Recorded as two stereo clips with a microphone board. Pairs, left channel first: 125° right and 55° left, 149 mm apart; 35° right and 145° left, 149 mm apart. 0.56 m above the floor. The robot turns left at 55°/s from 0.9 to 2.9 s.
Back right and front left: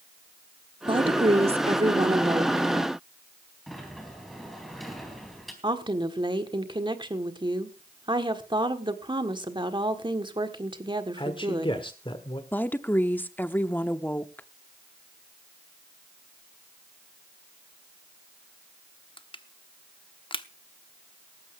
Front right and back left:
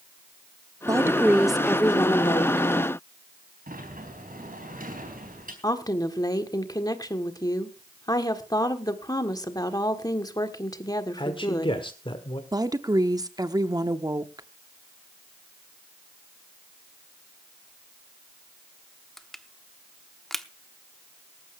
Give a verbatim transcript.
Five degrees everyone awake. Often of late, in connection with you, I have thought of the promise about all things working together for good. Had she guessed that what? By degrees everyone awoke.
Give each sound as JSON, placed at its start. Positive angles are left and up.
{"t": 0.9, "sound": "a woman speaking", "azimuth_deg": 90, "distance_m": 1.1}
{"t": 3.7, "sound": "a sliding door", "azimuth_deg": 145, "distance_m": 4.0}
{"t": 5.6, "sound": "a woman speaking", "azimuth_deg": 15, "distance_m": 1.5}
{"t": 11.2, "sound": "a man speaking", "azimuth_deg": -80, "distance_m": 1.5}
{"t": 12.5, "sound": "a woman speaking", "azimuth_deg": 175, "distance_m": 0.7}
{"t": 19.2, "sound": "crushing", "azimuth_deg": -120, "distance_m": 0.8}